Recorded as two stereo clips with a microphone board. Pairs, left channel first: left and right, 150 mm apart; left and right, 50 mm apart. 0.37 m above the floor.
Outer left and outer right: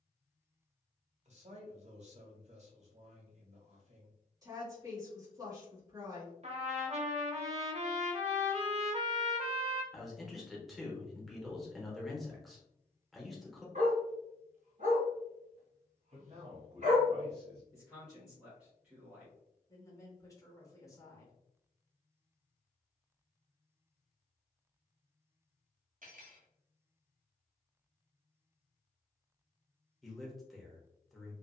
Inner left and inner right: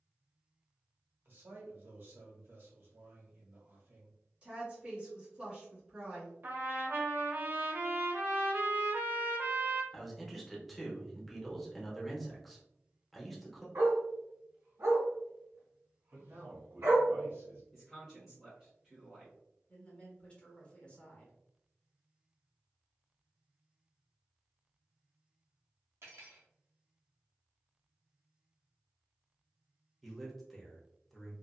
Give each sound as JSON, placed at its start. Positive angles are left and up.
{"t": 1.2, "sound": "a man speaking", "side_deg": -45, "distance_m": 1.2}
{"t": 4.4, "sound": "a woman speaking", "side_deg": -25, "distance_m": 1.5}
{"t": 6.4, "sound": "a trumpet", "side_deg": -45, "distance_m": 0.7}
{"t": 9.9, "sound": "a man speaking", "side_deg": 0, "distance_m": 0.9}
{"t": 13.8, "sound": "a dog barking", "side_deg": -55, "distance_m": 1.3}
{"t": 16.1, "sound": "a man speaking", "side_deg": -45, "distance_m": 1.6}
{"t": 17.7, "sound": "a man speaking", "side_deg": -5, "distance_m": 1.3}
{"t": 19.7, "sound": "a woman speaking", "side_deg": 20, "distance_m": 0.9}
{"t": 26.0, "sound": "cutlery clinking", "side_deg": -60, "distance_m": 0.9}
{"t": 30.0, "sound": "a man speaking", "side_deg": 0, "distance_m": 0.8}